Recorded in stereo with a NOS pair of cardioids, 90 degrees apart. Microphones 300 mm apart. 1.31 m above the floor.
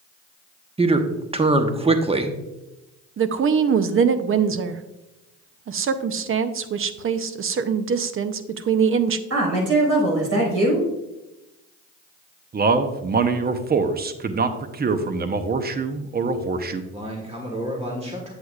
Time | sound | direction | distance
0.8 | a man speaking | 20° right | 1.0 m
3.2 | a woman speaking | 40° right | 0.7 m
9.3 | a woman speaking | 50° right | 4 m
12.5 | a man speaking | 30° right | 0.7 m
16.9 | a man speaking | 20° right | 1.4 m